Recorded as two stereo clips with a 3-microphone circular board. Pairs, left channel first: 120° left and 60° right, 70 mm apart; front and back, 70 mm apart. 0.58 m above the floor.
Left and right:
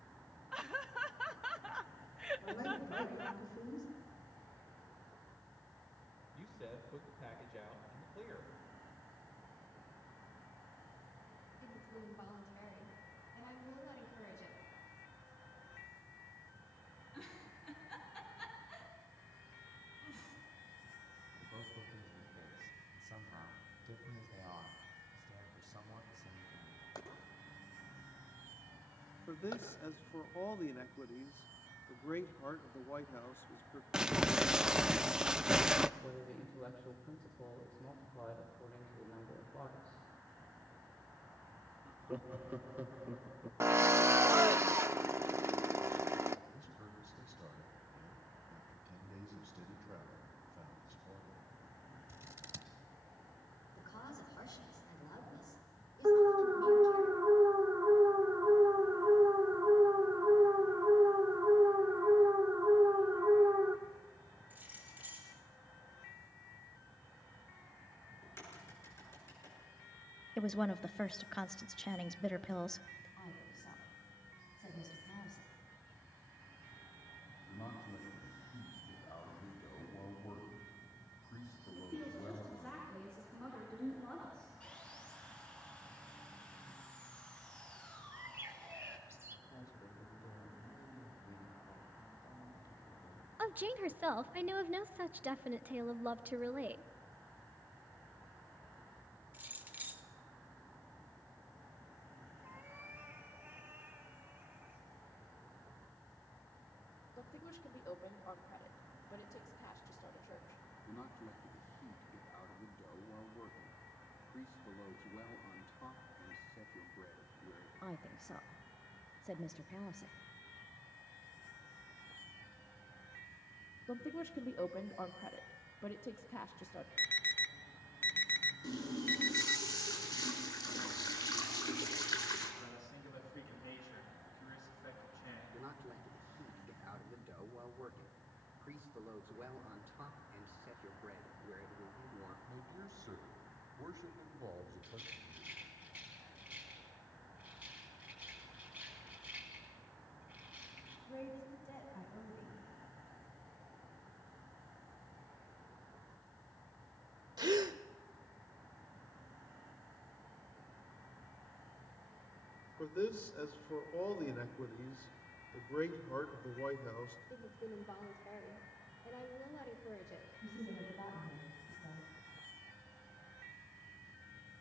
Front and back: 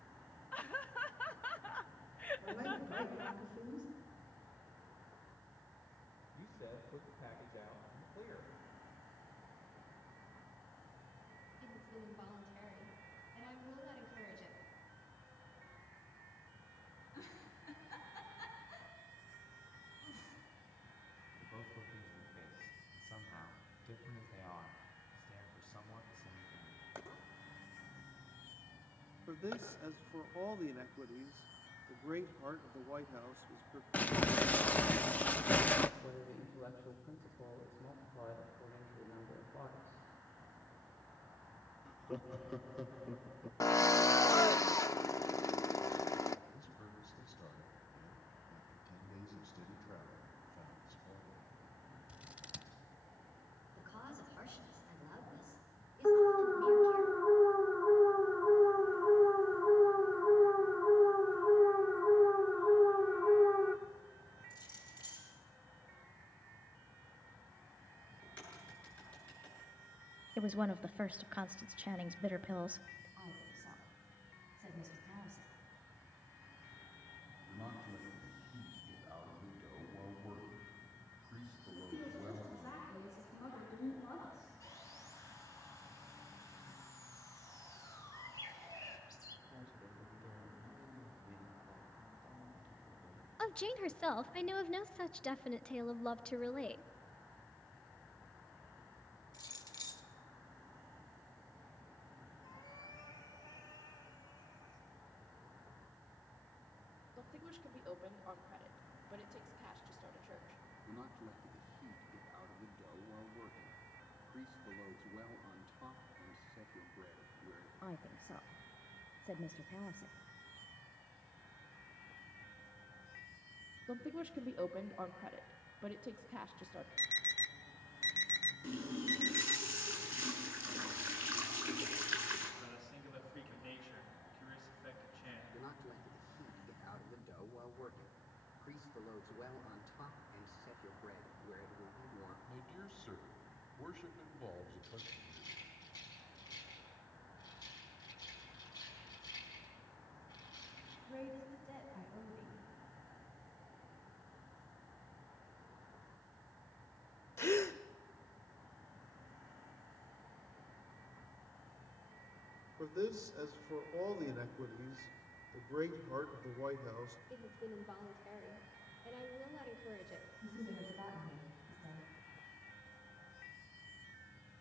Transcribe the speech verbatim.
I like to buy Apple things. You said put the package out in the clear. I think it's a little involuntary, and I will not encourage it. They both look into your face, and somehow, different as they are, stand for somewhat the same thing. For this, as for all the inequities, the great heart of the White House was prepared. Whether the intellectual principle is multiplied according to the number of bars. This purpose had started when, after ten days of steady travel, found its target. The cause of harshness and loudness is often near It was one of the first of Constance Channing's bitter pills. I'm very sorry, said Mister Townsend. Do not let the key get out of the dough while working. Grease the loaf well. It feels just exactly as if Mother didn't love us. Hazard looked down immediately at Lady Holt and calmly took her hand. Of Jane herself, I know of no such definite tale of love to relate. Which can be opened on credit, but it takes cash to start a church. Do not let the heat get out of the dough while working. Grease the loaves well on top and set your bread where it... I think so, said Mister Palliser. Something which can be opened on credit, but it takes cash to start... Let us think of a freak of nature, a curious effect of chance. Do not let the heat get out of the dough while working. Grease the loaves well on top and set your bread where it will be warm. My dear sir, worship involves a touch of... Great is the debt I owe thee. For this, as for all the inequities, the great heart of the White House... It has been involuntary, and I will not encourage it. You seem to have forgotten me, he said.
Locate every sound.
0.5 s laughter: straight ahead, 0.6 m
2.4 s a woman speaking: 110° left, 7 m
6.3 s a man speaking: 30° left, 2 m
11.6 s a woman speaking: 75° left, 5.5 m
17.1 s a giggle: 40° left, 5 m
21.4 s a man speaking: 75° right, 2 m
26.9 s chopping: 125° left, 3.5 m
29.3 s a man speaking: 155° left, 0.7 m
33.9 s crumpling: straight ahead, 0.5 m
36.0 s a man speaking: 50° left, 2.5 m
41.9 s laughter: 95° right, 0.8 m
43.6 s a drill: 20° right, 0.5 m
46.5 s a man speaking: 10° left, 3.5 m
52.1 s scissors: 105° right, 1.0 m
53.8 s a woman speaking: 115° left, 5.5 m
56.0 s an alarm: 60° right, 1.6 m
64.5 s keys jangling: 10° left, 6 m
68.2 s a crack: 70° left, 8.5 m
70.4 s a woman speaking: 170° right, 0.6 m
73.2 s a woman speaking: 120° left, 6 m
77.5 s a man speaking: 105° left, 3 m
81.8 s a woman speaking: 45° left, 5.5 m
84.6 s sawing: 45° left, 4 m
88.1 s a bird: 15° right, 1.8 m
89.5 s a man speaking: 110° left, 3.5 m
93.4 s a woman speaking: 60° right, 0.6 m
99.3 s keys jangling: straight ahead, 1.1 m
102.4 s a cat meowing: 5° left, 3.5 m
107.2 s a woman speaking: 105° left, 1.9 m
110.9 s a man speaking: 115° left, 1.2 m
117.8 s a woman speaking: 40° left, 0.6 m
123.9 s a woman speaking: 125° left, 0.8 m
127.0 s an alarm: 170° left, 0.7 m
128.6 s a running tap: 115° left, 4 m
132.6 s a man speaking: 90° left, 6.5 m
135.5 s a man speaking: 10° right, 1.5 m
142.5 s a man speaking: 80° right, 1.7 m
144.8 s a rattle: 10° left, 5 m
151.1 s a woman speaking: 70° left, 4 m
157.4 s a gasp: 50° right, 0.8 m
162.8 s a man speaking: 160° left, 1.2 m
167.3 s a woman speaking: 90° left, 1.5 m
170.4 s a woman speaking: 125° left, 4.5 m